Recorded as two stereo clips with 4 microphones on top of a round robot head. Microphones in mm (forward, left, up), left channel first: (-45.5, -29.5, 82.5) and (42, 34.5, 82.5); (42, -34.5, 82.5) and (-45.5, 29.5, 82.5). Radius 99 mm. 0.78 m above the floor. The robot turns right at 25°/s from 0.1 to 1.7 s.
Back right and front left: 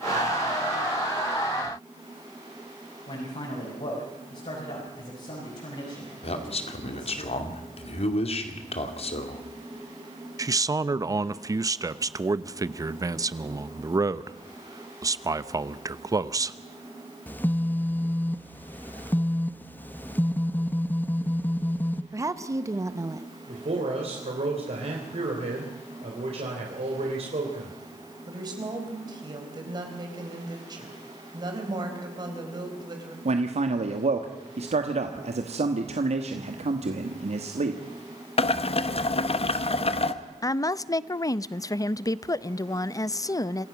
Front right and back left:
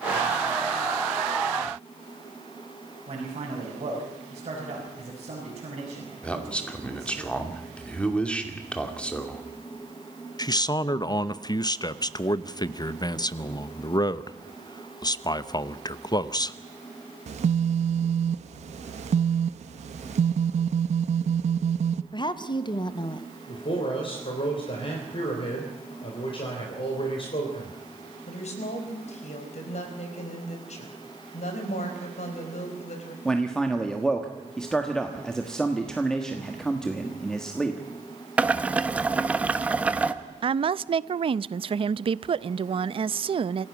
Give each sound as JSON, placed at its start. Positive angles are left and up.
{"t": 3.1, "sound": "a man speaking", "azimuth_deg": 180, "distance_m": 6.0}
{"t": 6.2, "sound": "a man speaking", "azimuth_deg": -115, "distance_m": 2.5}
{"t": 10.4, "sound": "a man speaking", "azimuth_deg": -5, "distance_m": 0.8}
{"t": 17.3, "sound": "a phone buzzing", "azimuth_deg": 145, "distance_m": 0.5}
{"t": 22.1, "sound": "a woman speaking", "azimuth_deg": -15, "distance_m": 1.2}
{"t": 23.5, "sound": "a man speaking", "azimuth_deg": 5, "distance_m": 3.5}
{"t": 28.3, "sound": "a woman speaking", "azimuth_deg": -15, "distance_m": 4.5}
{"t": 33.2, "sound": "a man speaking", "azimuth_deg": 50, "distance_m": 1.4}
{"t": 38.4, "sound": "boiling", "azimuth_deg": -140, "distance_m": 1.0}
{"t": 40.4, "sound": "a woman speaking", "azimuth_deg": 165, "distance_m": 0.6}